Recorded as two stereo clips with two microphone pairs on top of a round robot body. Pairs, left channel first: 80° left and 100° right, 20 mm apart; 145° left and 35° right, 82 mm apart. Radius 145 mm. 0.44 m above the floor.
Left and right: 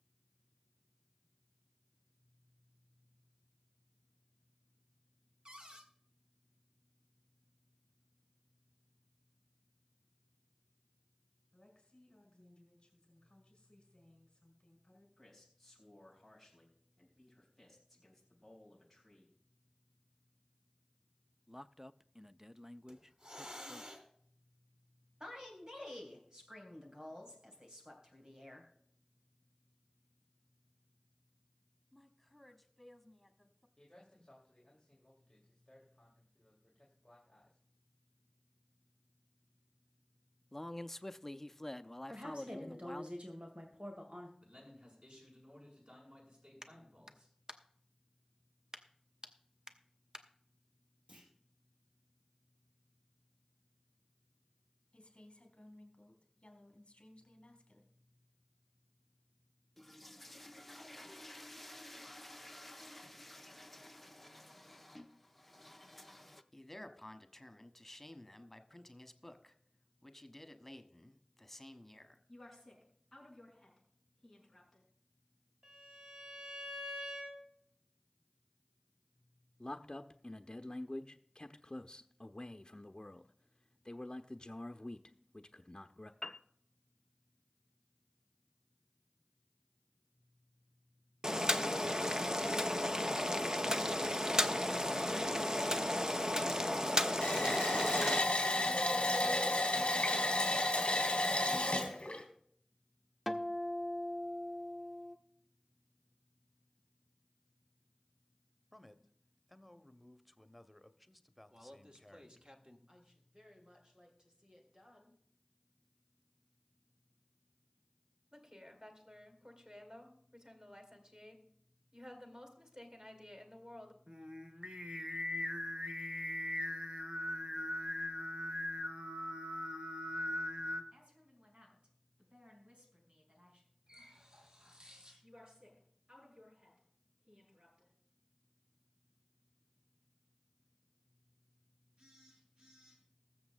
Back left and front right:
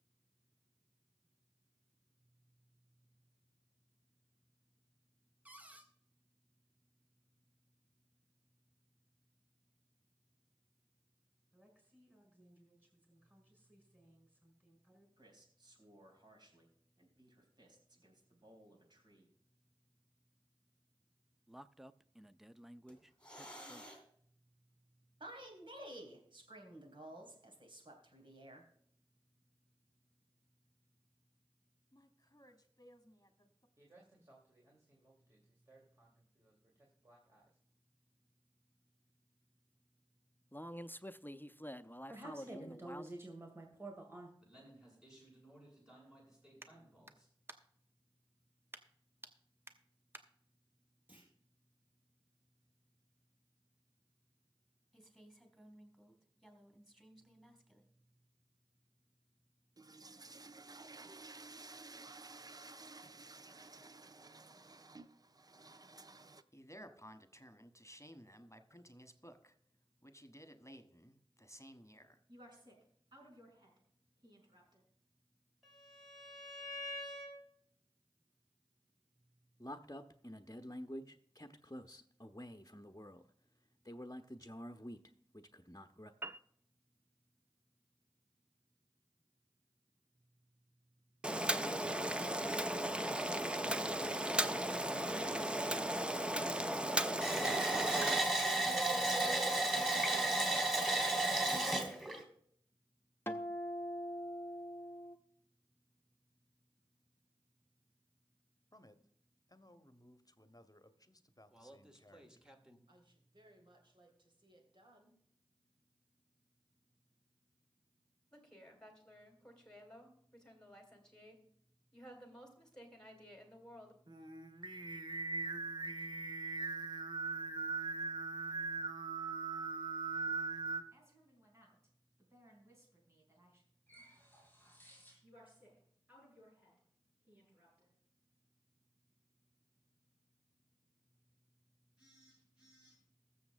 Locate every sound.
5.5 s a cupboard door: 105° right, 1.9 m
11.5 s a woman speaking: 30° left, 5.5 m
15.2 s a man speaking: 5° right, 4 m
21.5 s a man speaking: 115° right, 0.7 m
22.9 s a hiss: 140° right, 2.5 m
25.2 s a woman speaking: 50° right, 3.5 m
31.9 s a woman speaking: straight behind, 1.6 m
33.8 s a man speaking: 20° left, 2.5 m
40.5 s a man speaking: 140° left, 0.7 m
42.1 s a woman speaking: 95° right, 2.5 m
44.4 s a man speaking: 120° right, 7.5 m
46.6 s a clap: 80° right, 1.3 m
51.1 s a clunk: 105° right, 3.5 m
54.9 s a woman speaking: 50° left, 3 m
59.8 s a toilet flushing: 5° right, 0.7 m
66.5 s a man speaking: 155° left, 1.5 m
72.3 s a woman speaking: 5° right, 5.5 m
75.6 s a violin: 125° right, 3.5 m
79.6 s a man speaking: 115° left, 0.9 m
86.2 s a piano: 20° left, 0.7 m
91.2 s boiling: 105° right, 0.9 m
97.2 s a running tap: 45° left, 3.5 m
103.3 s a guitar: 170° right, 1.2 m
108.7 s a man speaking: straight behind, 1.2 m
111.5 s a man speaking: 120° right, 2 m
112.9 s a woman speaking: 50° right, 3.5 m
118.3 s a woman speaking: 135° right, 3 m
124.1 s singing: 65° right, 1.2 m
130.9 s a woman speaking: 95° right, 4.5 m
133.9 s a running tap: 145° right, 6.5 m
135.2 s a woman speaking: 110° right, 9 m
142.0 s a phone buzzing: 115° right, 8 m